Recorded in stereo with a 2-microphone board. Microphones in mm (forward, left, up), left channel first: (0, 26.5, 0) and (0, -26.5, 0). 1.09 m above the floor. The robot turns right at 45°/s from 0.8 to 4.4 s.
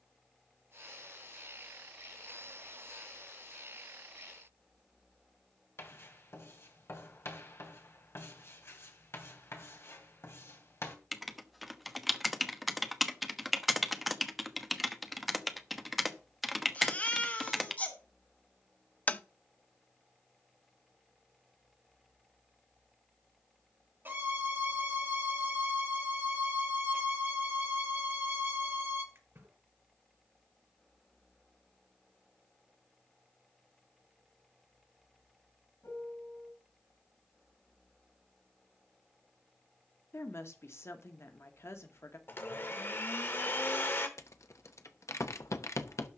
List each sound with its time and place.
5.8 s writing: 65° left (ahead or behind), 2.5 m
11.1 s writing: centre (ahead or behind), 0.9 m
16.7 s a baby crying: 35° left (ahead or behind), 3 m
19.1 s tapping: 35° left (ahead or behind), 0.6 m
24.1 s a violin: 45° right (ahead or behind), 2.0 m
29.1 s a splash: 55° right (ahead or behind), 3.5 m
35.8 s a piano: 65° left (ahead or behind), 6.5 m
40.1 s a woman speaking: 60° left (ahead or behind), 1.5 m
42.3 s a blender: 50° left (ahead or behind), 1.6 m
44.2 s a rattle: 85° left, 0.9 m